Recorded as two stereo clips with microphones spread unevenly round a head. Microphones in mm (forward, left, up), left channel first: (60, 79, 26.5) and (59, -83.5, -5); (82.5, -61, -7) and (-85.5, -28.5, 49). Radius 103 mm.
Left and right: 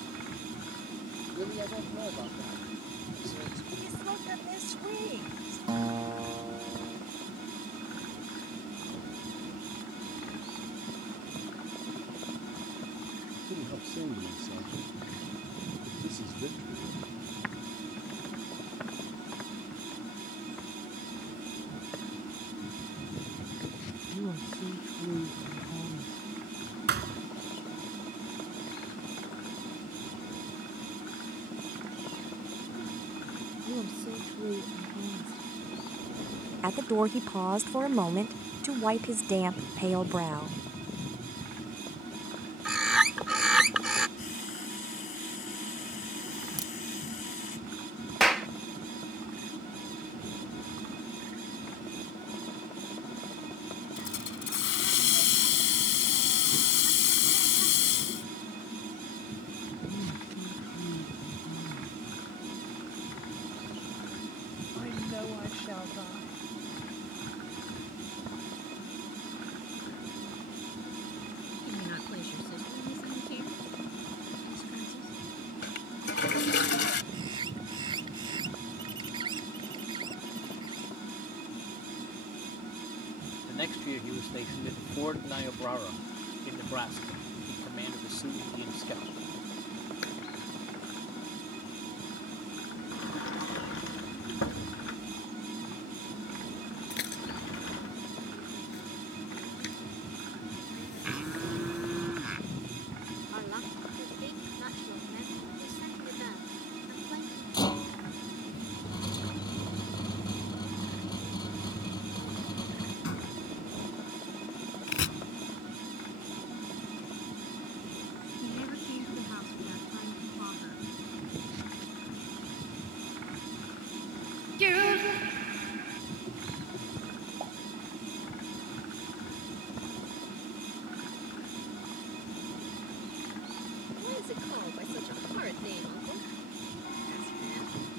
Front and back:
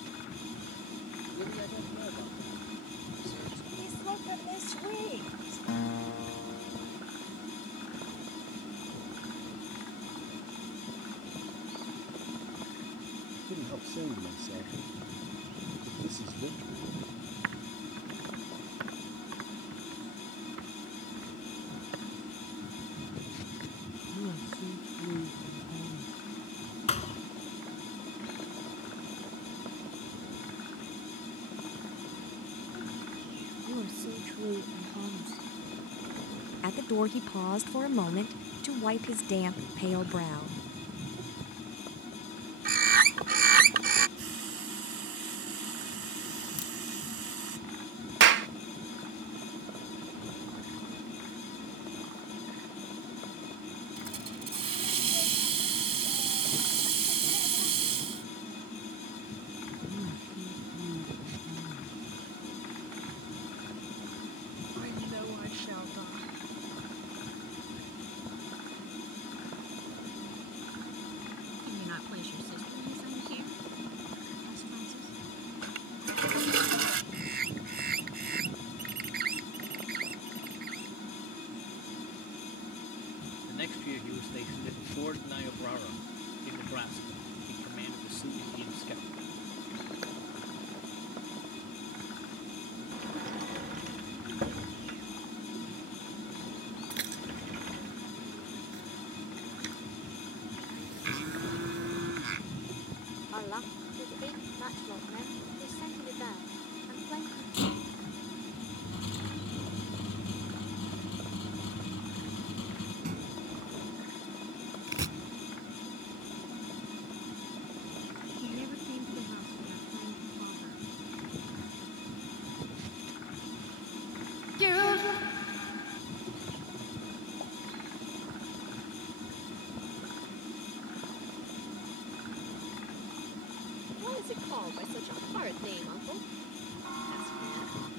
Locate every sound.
1.3 s a man speaking: 25° right
3.8 s a woman speaking: 65° right
5.7 s a guitar: 25° right
13.3 s a man speaking: 140° right
17.4 s typing on a keyboard: straight behind
24.1 s a woman speaking: straight ahead
26.9 s a thud: 70° right
33.6 s a woman speaking: 150° right
36.6 s a woman speaking: 15° right
42.6 s a bird: 175° left
44.2 s frying: 145° left
46.6 s a crack: 25° right
48.2 s a clap: 175° left
54.0 s a hiss: 105° left
59.9 s a woman speaking: 105° left
64.8 s a woman speaking: 175° left
71.6 s a woman speaking: 140° left
75.6 s a toilet flushing: 135° left
77.1 s a bird: 160° right
83.5 s a man speaking: 20° left
90.0 s a clap: 95° left
92.9 s a sliding door: 110° left
96.9 s dishes clattering: 135° left
101.0 s a blender: straight behind
103.3 s a woman speaking: 85° right
107.5 s a rattle: 25° left
113.0 s a door slam: 115° left
114.9 s chopping: 95° left
118.4 s a woman speaking: 115° left
124.6 s singing: 70° right
127.4 s a pop: 30° right
134.0 s a woman speaking: 140° right
136.8 s a buzzer: 145° left